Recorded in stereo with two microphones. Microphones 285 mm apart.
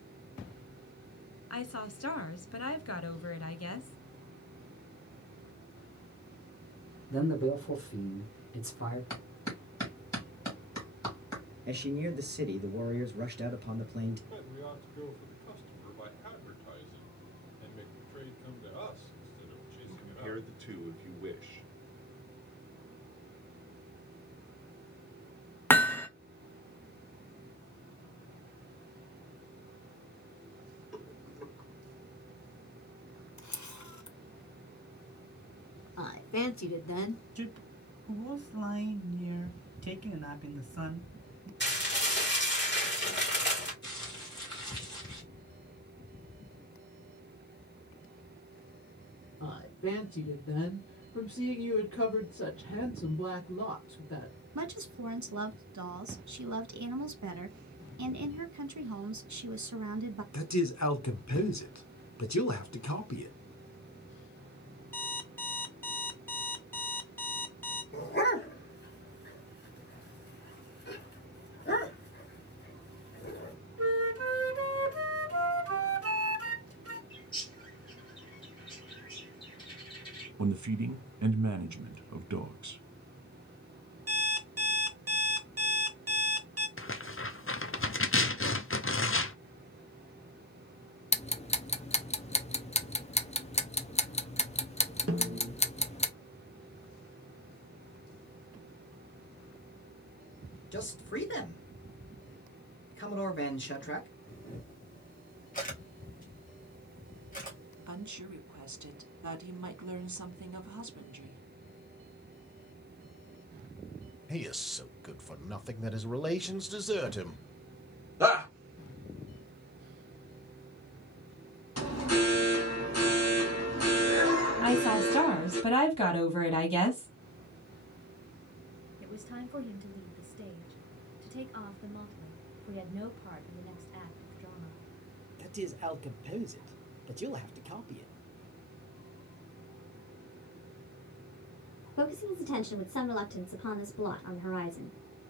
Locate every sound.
1.5 s a woman speaking: 60° left (ahead or behind), 0.8 m
7.1 s a man speaking: 50° left (ahead or behind), 1.9 m
9.1 s a clap: 10° left (ahead or behind), 3 m
11.7 s a man speaking: 35° right (ahead or behind), 1.4 m
14.3 s a man speaking: 25° left (ahead or behind), 3 m
19.8 s a man speaking: 40° right (ahead or behind), 1.0 m
25.7 s hammering: 5° left (ahead or behind), 0.7 m
30.9 s a rattle: centre (ahead or behind), 2 m
33.4 s a camera shutter: 85° left, 0.8 m
36.0 s a woman speaking: 70° left (ahead or behind), 1.0 m
37.4 s a man speaking: 60° right (ahead or behind), 2 m
41.6 s dishes clattering: 40° left (ahead or behind), 3 m
43.8 s crumpling: 15° left (ahead or behind), 2.5 m
49.4 s a woman speaking: 50° left (ahead or behind), 1.6 m
54.5 s a woman speaking: 80° right, 0.7 m
60.3 s a man speaking: 70° left (ahead or behind), 0.9 m
64.9 s an alarm clock: 5° left (ahead or behind), 0.8 m
67.9 s a dog barking: 35° left (ahead or behind), 1.4 m
73.8 s a flute: 55° right (ahead or behind), 0.9 m
77.1 s a bird: 15° left (ahead or behind), 2.5 m
80.4 s a man speaking: 80° right, 0.7 m
84.1 s an alarm clock: 55° right (ahead or behind), 1.3 m
86.8 s tearing paper: 45° left (ahead or behind), 0.6 m
91.1 s ticking: 25° left (ahead or behind), 0.5 m
95.1 s a snare drum: 55° right (ahead or behind), 1.0 m
100.7 s a man speaking: 40° left (ahead or behind), 2.0 m
104.3 s a camera shutter: 30° left (ahead or behind), 2.0 m
107.9 s a woman speaking: 80° right, 0.9 m
114.3 s a man speaking: centre (ahead or behind), 0.7 m
118.2 s a shout: 10° right (ahead or behind), 1.9 m
121.8 s an alarm: 60° left (ahead or behind), 2.0 m
124.6 s a woman speaking: 20° left (ahead or behind), 3.5 m
129.0 s a woman speaking: 40° right (ahead or behind), 1.5 m
135.4 s a man speaking: 25° right (ahead or behind), 0.8 m
142.0 s a woman speaking: 80° left, 0.9 m